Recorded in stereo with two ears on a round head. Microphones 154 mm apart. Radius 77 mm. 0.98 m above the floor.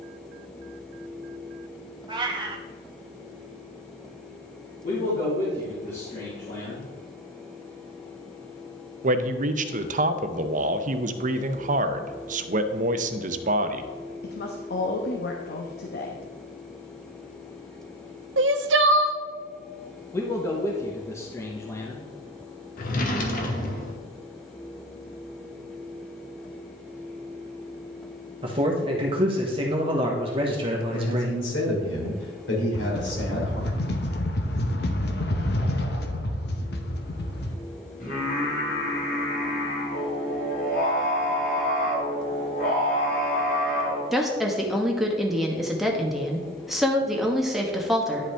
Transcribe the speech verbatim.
We will go with you to this strange land. When he reached the top of the wall, he was breathing hard. Sweat moistened his body. It must all be worked on today. Please don't! We will go with you to this strange land. A fourth and conclusive signal of alarm was registered among his brain. Said of him that he had a sad heart. Just as the only good Indian is a dead Indian, so the only safe defaulter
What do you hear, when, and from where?
2.1 s a cat meowing: 30° right (ahead or behind), 0.9 m
4.8 s a man speaking: 40° left (ahead or behind), 2 m
9.0 s a man speaking: 50° right (ahead or behind), 0.5 m
14.2 s a woman speaking: 65° left (ahead or behind), 0.9 m
18.4 s crying: 75° right (ahead or behind), 0.6 m
20.1 s a man speaking: 15° left (ahead or behind), 0.8 m
22.8 s a drawer: 50° left (ahead or behind), 1.0 m
28.4 s a man speaking: 30° right (ahead or behind), 1.2 m
30.9 s a man speaking: 80° left, 3.5 m
32.7 s a rattle: 65° left (ahead or behind), 0.7 m
38.0 s singing: 60° left (ahead or behind), 3 m
44.1 s a woman speaking: centre (ahead or behind), 1.1 m